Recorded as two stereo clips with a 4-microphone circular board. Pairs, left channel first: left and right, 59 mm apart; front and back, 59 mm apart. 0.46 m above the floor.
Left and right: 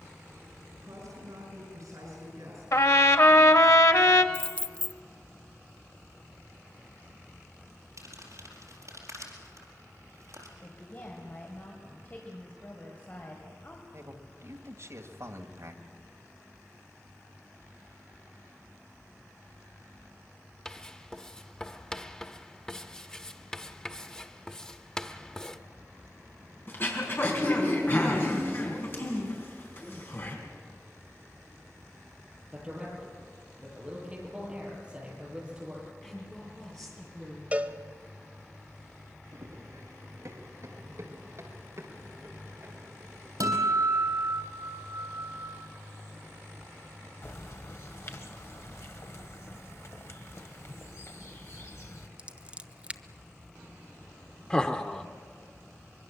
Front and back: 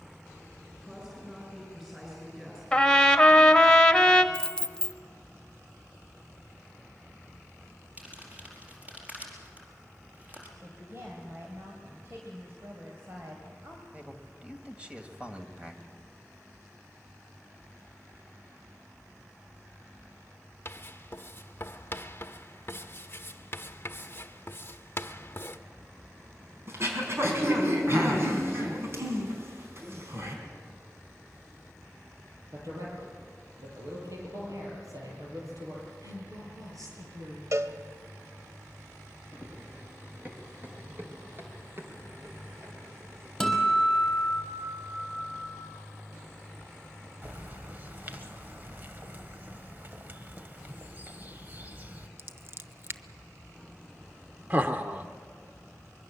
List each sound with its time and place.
0.8 s a woman speaking: 105° right, 6.5 m; by 2.6 s 100° right, 7 m
2.7 s a trumpet: 75° left, 1.1 m
4.3 s keys jangling: 45° left, 0.5 m
8.0 s crumpling: 115° right, 4.5 m
10.6 s a woman speaking: 140° left, 2.5 m
13.9 s a man speaking: 110° right, 2 m
20.6 s writing: 15° left, 0.8 m
26.7 s throat clearing: 135° left, 4 m
32.5 s a man speaking: 165° right, 9.5 m
36.0 s a woman speaking: 170° left, 9 m
37.5 s a cowbell: 150° right, 0.9 m
39.3 s running footsteps: 115° right, 4 m; by 43.3 s 140° right, 5.5 m
43.4 s a guitar: 95° right, 4 m
47.2 s a bird: 125° left, 1.3 m
52.2 s scissors: 150° right, 0.8 m
54.5 s laughter: 155° left, 0.8 m